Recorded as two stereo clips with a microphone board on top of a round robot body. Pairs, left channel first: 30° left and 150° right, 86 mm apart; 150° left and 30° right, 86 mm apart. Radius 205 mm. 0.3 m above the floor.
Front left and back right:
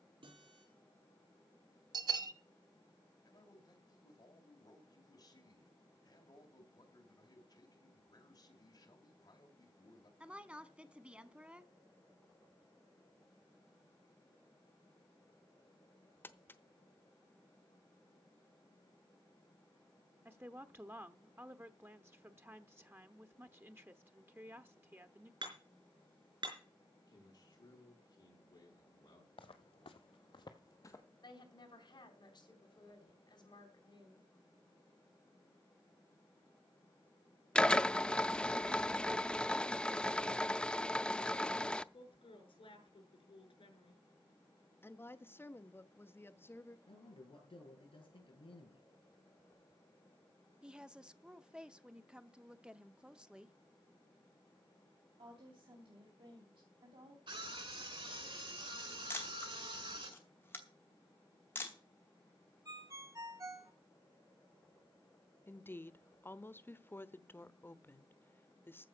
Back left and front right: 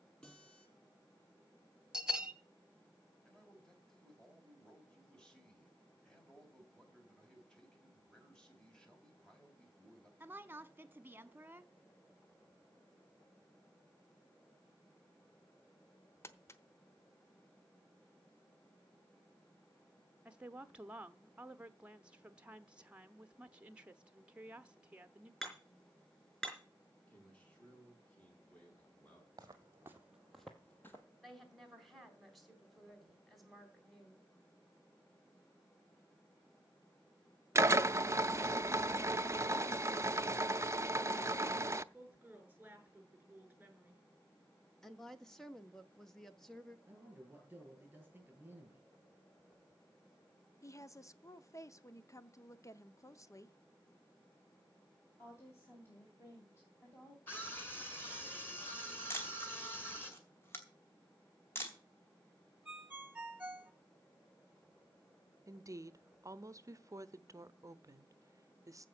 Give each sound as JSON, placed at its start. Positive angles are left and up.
{"t": 0.2, "sound": "a guitar", "azimuth_deg": -135, "distance_m": 7.0}
{"t": 1.9, "sound": "a bell", "azimuth_deg": -110, "distance_m": 1.0}
{"t": 3.2, "sound": "a man speaking", "azimuth_deg": 70, "distance_m": 4.0}
{"t": 10.2, "sound": "a woman speaking", "azimuth_deg": -85, "distance_m": 1.6}
{"t": 16.2, "sound": "crumpling", "azimuth_deg": 95, "distance_m": 1.1}
{"t": 20.2, "sound": "a woman speaking", "azimuth_deg": -100, "distance_m": 1.1}
{"t": 25.4, "sound": "hammering", "azimuth_deg": -130, "distance_m": 5.0}
{"t": 27.1, "sound": "a man speaking", "azimuth_deg": 75, "distance_m": 7.5}
{"t": 29.4, "sound": "footsteps", "azimuth_deg": 20, "distance_m": 1.3}
{"t": 31.2, "sound": "a woman speaking", "azimuth_deg": 65, "distance_m": 4.0}
{"t": 37.5, "sound": "a drill", "azimuth_deg": -40, "distance_m": 0.8}
{"t": 41.9, "sound": "a woman speaking", "azimuth_deg": 45, "distance_m": 7.0}
{"t": 44.8, "sound": "a woman speaking", "azimuth_deg": 70, "distance_m": 1.1}
{"t": 46.9, "sound": "a man speaking", "azimuth_deg": 45, "distance_m": 6.5}
{"t": 50.6, "sound": "a woman speaking", "azimuth_deg": 135, "distance_m": 1.0}
{"t": 55.2, "sound": "a woman speaking", "azimuth_deg": -150, "distance_m": 3.0}
{"t": 57.3, "sound": "a scream", "azimuth_deg": -140, "distance_m": 5.5}
{"t": 59.1, "sound": "a camera shutter", "azimuth_deg": 95, "distance_m": 3.0}
{"t": 62.6, "sound": "a ringtone", "azimuth_deg": -105, "distance_m": 1.3}
{"t": 65.5, "sound": "a woman speaking", "azimuth_deg": -20, "distance_m": 1.0}